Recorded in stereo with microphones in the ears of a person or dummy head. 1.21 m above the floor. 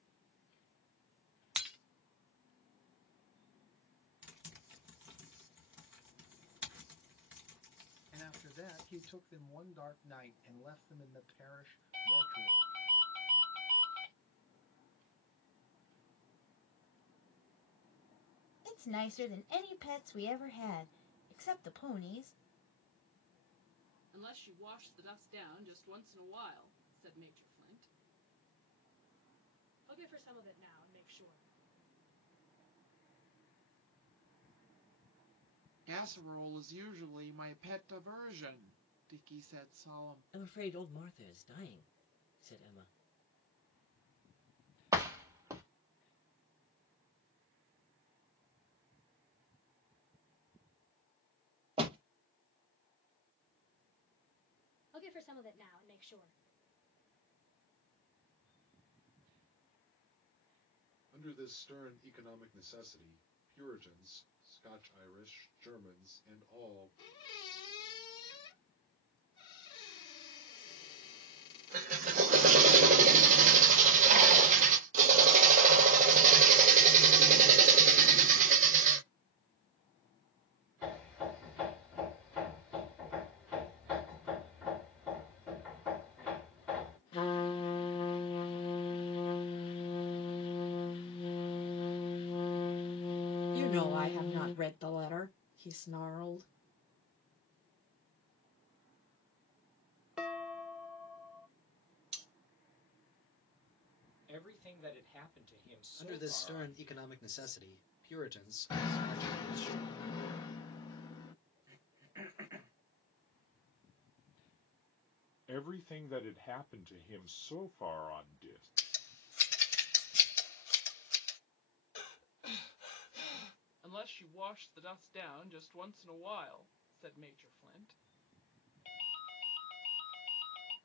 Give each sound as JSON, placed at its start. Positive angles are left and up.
{"t": 1.6, "sound": "breaking glass", "side_deg": -10, "distance_m": 0.8}
{"t": 4.2, "sound": "typing on a keyboard", "side_deg": -10, "distance_m": 1.8}
{"t": 8.1, "sound": "a man speaking", "side_deg": 5, "distance_m": 1.2}
{"t": 11.9, "sound": "a ringtone", "side_deg": -70, "distance_m": 1.3}
{"t": 18.6, "sound": "a woman speaking", "side_deg": 65, "distance_m": 0.7}
{"t": 24.1, "sound": "a woman speaking", "side_deg": -65, "distance_m": 1.0}
{"t": 29.9, "sound": "a woman speaking", "side_deg": -65, "distance_m": 1.3}
{"t": 35.9, "sound": "a woman speaking", "side_deg": -65, "distance_m": 0.8}
{"t": 40.3, "sound": "a man speaking", "side_deg": 45, "distance_m": 1.6}
{"t": 44.9, "sound": "a door slam", "side_deg": -20, "distance_m": 0.9}
{"t": 51.8, "sound": "a door slam", "side_deg": -30, "distance_m": 0.7}
{"t": 54.9, "sound": "a woman speaking", "side_deg": 0, "distance_m": 2.0}
{"t": 61.1, "sound": "a man speaking", "side_deg": -15, "distance_m": 1.3}
{"t": 67.0, "sound": "a squeak", "side_deg": 25, "distance_m": 1.5}
{"t": 71.7, "sound": "a drill", "side_deg": -40, "distance_m": 0.7}
{"t": 80.8, "sound": "hammering", "side_deg": 5, "distance_m": 2.0}
{"t": 87.1, "sound": "a trumpet", "side_deg": 30, "distance_m": 0.6}
{"t": 93.5, "sound": "a woman speaking", "side_deg": 35, "distance_m": 1.7}
{"t": 100.2, "sound": "dishes clattering", "side_deg": -5, "distance_m": 0.9}
{"t": 102.1, "sound": "cutlery clinking", "side_deg": -35, "distance_m": 1.1}
{"t": 104.3, "sound": "a man speaking", "side_deg": 0, "distance_m": 2.0}
{"t": 106.0, "sound": "a man speaking", "side_deg": 20, "distance_m": 1.3}
{"t": 108.7, "sound": "knocking", "side_deg": 20, "distance_m": 0.7}
{"t": 111.7, "sound": "throat clearing", "side_deg": -20, "distance_m": 0.9}
{"t": 115.5, "sound": "a man speaking", "side_deg": 10, "distance_m": 0.6}
{"t": 118.8, "sound": "scissors", "side_deg": 15, "distance_m": 0.6}
{"t": 122.0, "sound": "breathing", "side_deg": 35, "distance_m": 2.0}
{"t": 123.8, "sound": "a woman speaking", "side_deg": 0, "distance_m": 1.0}
{"t": 128.8, "sound": "a ringtone", "side_deg": 40, "distance_m": 1.8}